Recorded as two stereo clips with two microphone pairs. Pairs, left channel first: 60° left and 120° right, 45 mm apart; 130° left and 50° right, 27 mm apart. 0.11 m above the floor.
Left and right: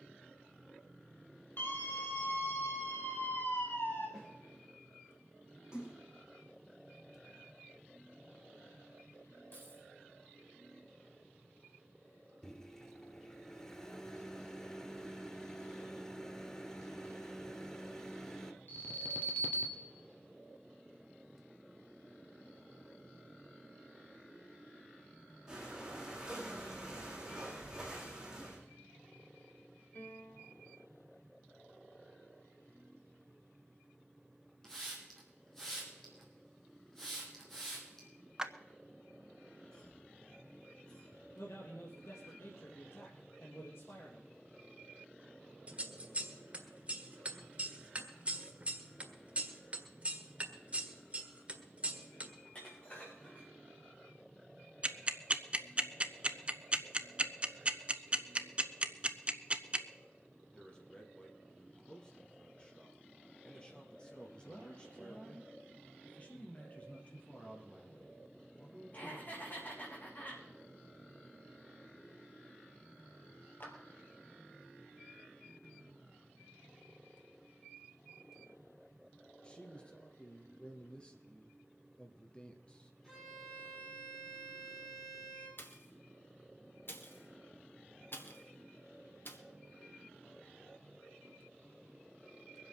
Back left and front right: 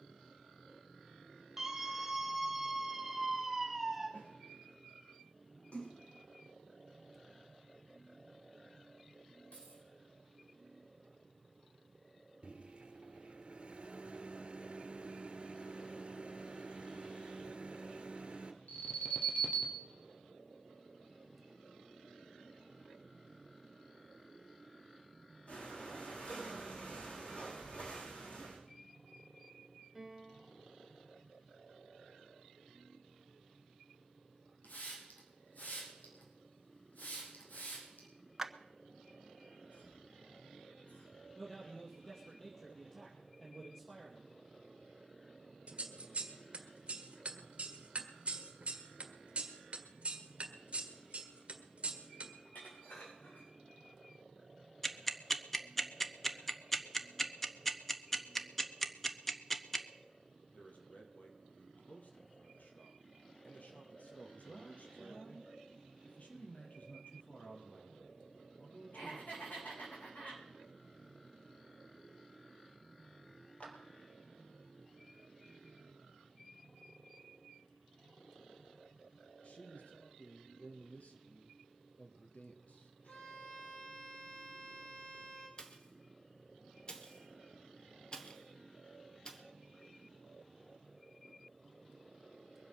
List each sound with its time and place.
1.6 s a scream: 35° left, 3.5 m; by 4.1 s 40° left, 4.5 m
4.1 s a snare drum: 140° left, 7.5 m
5.7 s a splash: 165° left, 6 m
9.5 s keys jangling: 105° left, 6.5 m
12.4 s a microwave: 15° right, 1.5 m
18.7 s an alarm: 110° left, 3 m
25.5 s breathing: 165° left, 5.5 m
29.9 s a piano: 35° left, 3 m
34.6 s a hiss: 145° left, 4.5 m
38.4 s a clap: 100° right, 0.9 m
39.7 s a cough: 135° left, 8 m
41.4 s a man speaking: 55° left, 2.5 m
45.7 s scissors: 75° right, 1.7 m
52.5 s dishes clattering: 125° left, 6.5 m
54.8 s ticking: 155° right, 0.8 m
60.5 s a man speaking: 130° left, 3 m
64.5 s a man speaking: 115° left, 3.5 m
68.9 s laughter: 110° left, 7 m
73.6 s a clap: 95° left, 3 m
79.4 s a man speaking: 125° left, 2 m
83.0 s a violin: 145° left, 5 m
85.6 s a pop: 75° left, 1.5 m